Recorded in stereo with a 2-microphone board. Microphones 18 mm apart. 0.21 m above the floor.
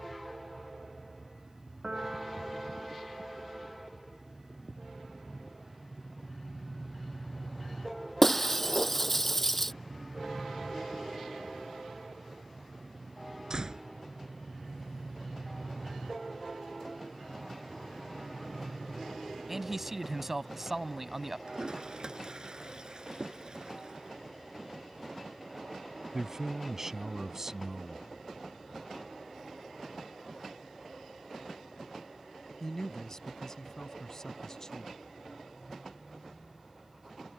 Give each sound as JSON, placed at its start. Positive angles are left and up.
{"t": 1.8, "sound": "a piano", "side_deg": -40}
{"t": 8.2, "sound": "breaking glass", "side_deg": 20}
{"t": 13.5, "sound": "a door slam", "side_deg": -40}
{"t": 19.5, "sound": "a man speaking", "side_deg": -20}
{"t": 21.5, "sound": "a toilet flushing", "side_deg": -45}
{"t": 26.1, "sound": "a man speaking", "side_deg": -25}
{"t": 32.6, "sound": "a man speaking", "side_deg": 25}